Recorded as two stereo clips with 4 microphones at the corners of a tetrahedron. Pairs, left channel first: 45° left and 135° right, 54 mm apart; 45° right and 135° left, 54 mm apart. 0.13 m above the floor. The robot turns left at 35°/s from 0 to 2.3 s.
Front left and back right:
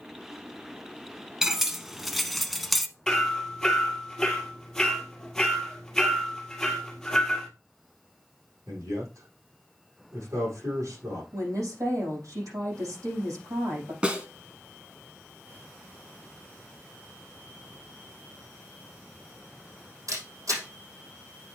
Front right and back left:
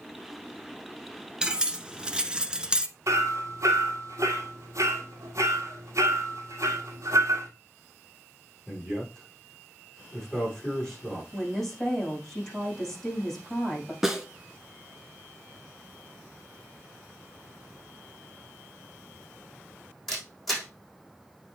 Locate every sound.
1.4 s cutlery clinking: 160° left, 0.7 m; by 2.9 s 125° left, 0.7 m
3.1 s hammering: 125° left, 1.6 m
8.7 s a man speaking: 120° right, 6 m
11.3 s a woman speaking: 125° right, 6.5 m
14.0 s a snare drum: 160° right, 1.4 m
20.1 s a camera shutter: 135° right, 3.5 m